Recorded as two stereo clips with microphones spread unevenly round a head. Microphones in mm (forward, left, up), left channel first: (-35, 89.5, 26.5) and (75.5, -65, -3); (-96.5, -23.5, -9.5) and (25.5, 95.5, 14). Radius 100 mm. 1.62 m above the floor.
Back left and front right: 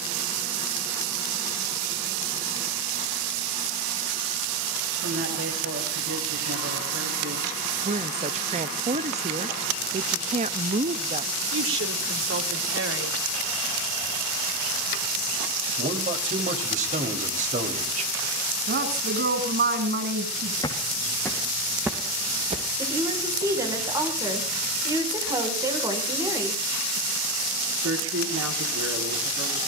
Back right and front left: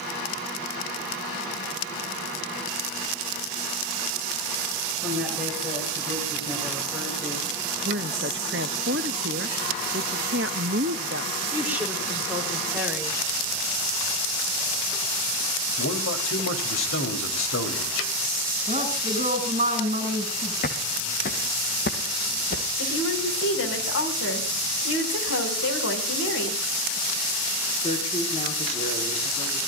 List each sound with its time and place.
5.0 s a man speaking: 45° right, 9 m
7.8 s a woman speaking: 5° left, 0.8 m
11.5 s a woman speaking: 40° right, 4 m
15.8 s a man speaking: 110° right, 4 m
18.7 s a woman speaking: 20° right, 7.5 m
20.6 s footsteps: 170° right, 3.5 m; by 22.7 s 105° right, 2 m
22.8 s a woman speaking: 130° right, 6.5 m
27.8 s a woman speaking: 70° right, 5.5 m